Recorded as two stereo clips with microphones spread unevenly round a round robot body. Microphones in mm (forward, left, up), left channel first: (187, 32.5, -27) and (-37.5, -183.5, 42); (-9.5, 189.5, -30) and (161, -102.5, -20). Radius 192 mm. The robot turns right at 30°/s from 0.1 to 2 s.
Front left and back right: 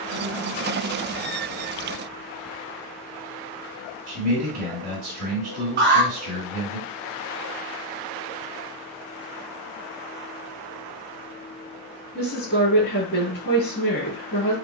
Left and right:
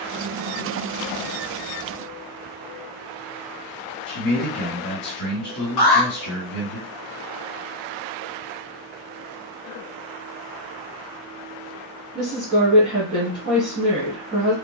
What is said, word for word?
She made again that strange little gesture vivid. Missus Garbutt had been twice married. Her husband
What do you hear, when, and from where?
4.1 s a man speaking: 150° left, 2 m
5.8 s an alarm: 155° left, 1.5 m
12.2 s a woman speaking: 5° left, 2.5 m